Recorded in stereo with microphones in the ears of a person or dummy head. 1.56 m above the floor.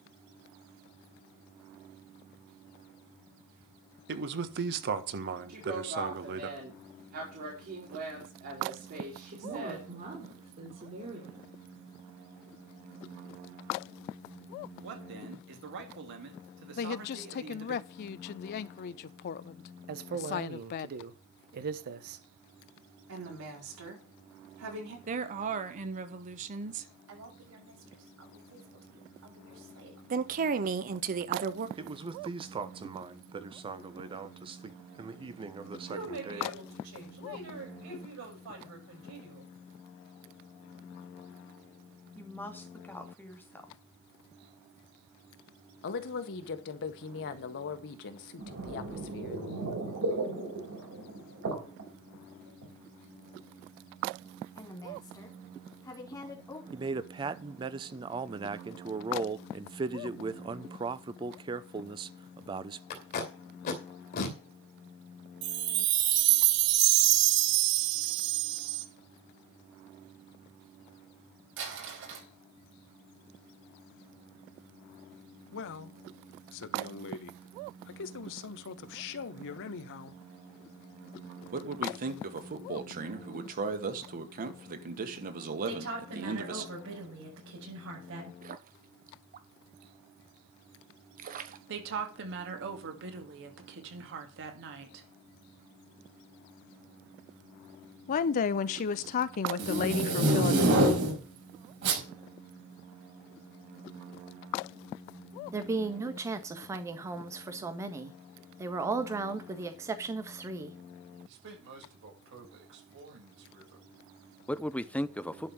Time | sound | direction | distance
4.1 | a man speaking | 60° right (ahead or behind) | 1.3 m
5.5 | a woman speaking | 55° right (ahead or behind) | 4 m
9.3 | a woman speaking | 40° right (ahead or behind) | 4 m
14.8 | a man speaking | 70° right (ahead or behind) | 2.5 m
16.8 | a man speaking | 60° left (ahead or behind) | 0.6 m
19.9 | a man speaking | 55° right (ahead or behind) | 1.1 m
23.1 | a woman speaking | 80° right | 4.5 m
25.1 | a woman speaking | 40° right (ahead or behind) | 1.3 m
27.1 | a woman speaking | 85° right | 7.5 m
30.1 | a woman speaking | 45° right (ahead or behind) | 1.1 m
31.8 | a man speaking | 30° right (ahead or behind) | 1.2 m
35.8 | a woman speaking | 85° right | 7 m
42.1 | a woman speaking | 10° left (ahead or behind) | 2 m
45.8 | a woman speaking | 70° left (ahead or behind) | 1.4 m
48.4 | a splash | 70° right (ahead or behind) | 4.5 m
54.5 | a woman speaking | 20° left (ahead or behind) | 2 m
56.7 | a man speaking | 25° right (ahead or behind) | 0.6 m
62.9 | tape being pulled | 55° left (ahead or behind) | 2.5 m
65.4 | a chime | 65° right (ahead or behind) | 1.2 m
71.6 | crumpling | 70° right (ahead or behind) | 7 m
75.5 | a man speaking | 70° left (ahead or behind) | 1.2 m
81.5 | a man speaking | 50° right (ahead or behind) | 1.8 m
85.7 | a woman speaking | 85° right | 6.5 m
88.4 | a splash | 50° right (ahead or behind) | 1.0 m
91.7 | a woman speaking | 70° right (ahead or behind) | 2.5 m
98.1 | a woman speaking | 40° left (ahead or behind) | 0.7 m
99.6 | tape being pulled | 65° right (ahead or behind) | 5.5 m
105.5 | a woman speaking | 20° right (ahead or behind) | 1.4 m
111.2 | a man speaking | 70° right (ahead or behind) | 6 m
114.5 | a man speaking | 5° left (ahead or behind) | 0.6 m